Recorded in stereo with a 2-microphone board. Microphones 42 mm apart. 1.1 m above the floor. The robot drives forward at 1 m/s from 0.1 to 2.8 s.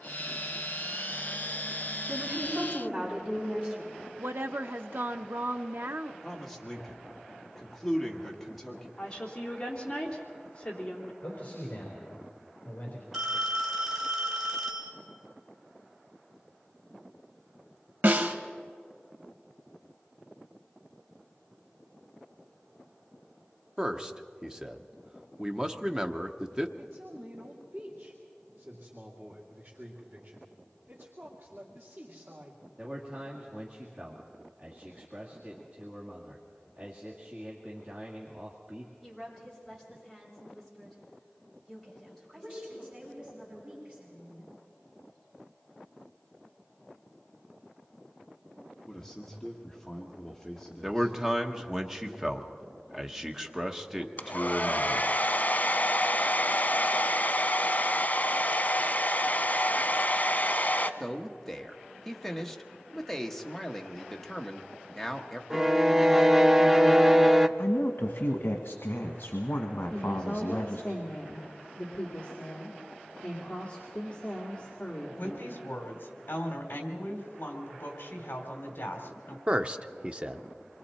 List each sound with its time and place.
2.1 s a woman speaking: 25° right (ahead or behind), 6 m
4.2 s a woman speaking: 65° right (ahead or behind), 0.8 m
6.2 s a man speaking: centre (ahead or behind), 2 m
9.0 s a woman speaking: 20° left (ahead or behind), 3.5 m
11.2 s a man speaking: 40° left (ahead or behind), 4 m
13.1 s a phone ringing: 10° right (ahead or behind), 3.5 m
18.0 s a snare drum: 60° right (ahead or behind), 1.3 m
23.8 s a man speaking: 20° right (ahead or behind), 0.9 m
26.8 s a man speaking: 60° right (ahead or behind), 2.5 m
32.8 s a man speaking: 35° right (ahead or behind), 2 m
39.0 s a woman speaking: 5° right (ahead or behind), 7 m
42.3 s a woman speaking: 40° right (ahead or behind), 8 m
48.9 s a man speaking: 10° left (ahead or behind), 1.4 m
50.8 s a man speaking: 15° right (ahead or behind), 1.4 m
54.2 s a hair dryer: 45° left (ahead or behind), 0.6 m
61.0 s a man speaking: 5° left (ahead or behind), 1.1 m
65.5 s a violin: 10° right (ahead or behind), 0.6 m
67.6 s a woman speaking: 75° left (ahead or behind), 1.1 m
69.9 s a woman speaking: 25° left (ahead or behind), 2.5 m
75.2 s a woman speaking: 55° left (ahead or behind), 3 m
79.5 s a man speaking: 25° right (ahead or behind), 0.6 m